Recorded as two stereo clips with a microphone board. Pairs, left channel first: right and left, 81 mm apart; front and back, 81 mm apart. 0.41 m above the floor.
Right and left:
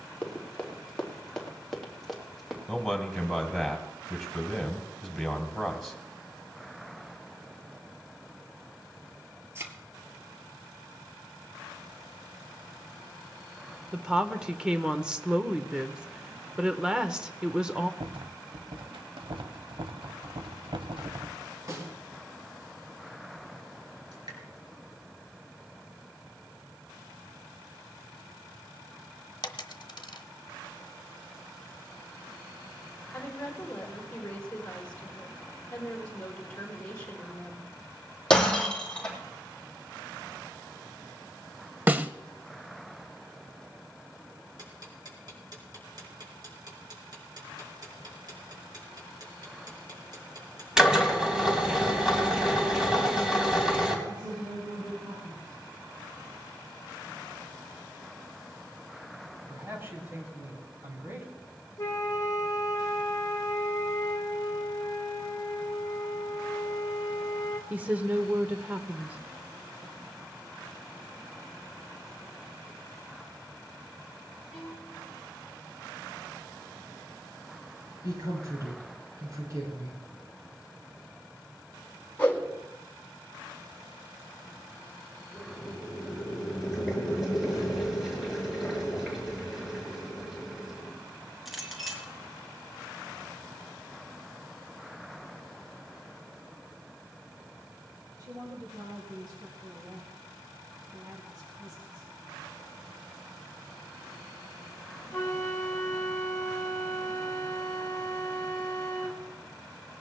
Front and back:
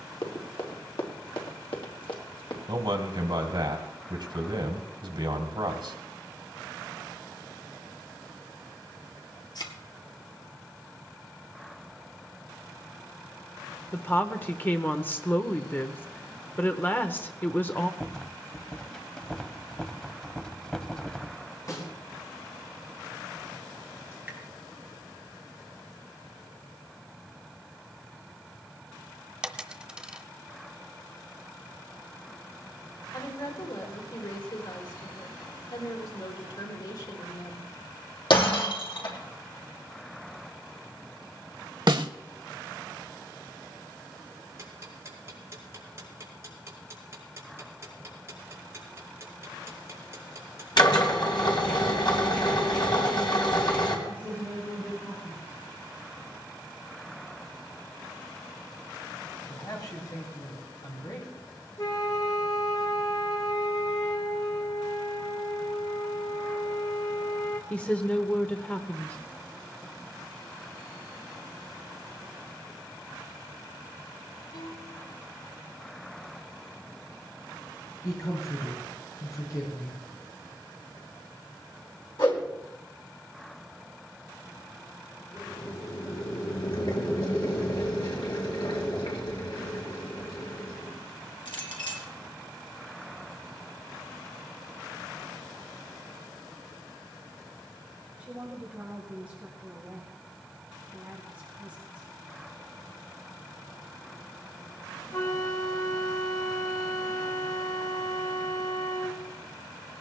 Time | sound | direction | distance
0.2 | running footsteps | 15° right | 3.5 m
2.7 | a man speaking | straight behind | 2 m
9.6 | a thud | 30° left | 1.7 m
13.9 | a woman speaking | 25° left | 0.9 m
18.0 | a rattle | 80° left | 0.5 m
21.7 | a snare drum | 45° left | 3.5 m
24.1 | dripping | 115° left | 3 m
29.4 | a dropped coin | 100° right | 1.0 m
33.1 | a woman speaking | 20° right | 4.5 m
38.3 | breaking glass | 10° right | 3.5 m
41.9 | a snare drum | 160° left | 0.6 m
44.6 | ticking | 125° left | 4 m
50.8 | a drill | 10° left | 3.5 m
54.0 | a woman speaking | 65° left | 10 m
59.5 | a man speaking | 35° left | 4 m
61.8 | a flute | 45° right | 1.3 m
67.7 | a woman speaking | 50° left | 0.9 m
74.5 | a violin | 5° right | 9.5 m
78.0 | a woman speaking | 45° left | 5.5 m
82.2 | a whoosh | 20° right | 3 m
85.3 | boiling | 5° left | 6.5 m
91.5 | a clink | straight ahead | 3 m
98.2 | a woman speaking | 110° left | 2.5 m
105.1 | a flute | 30° right | 2.5 m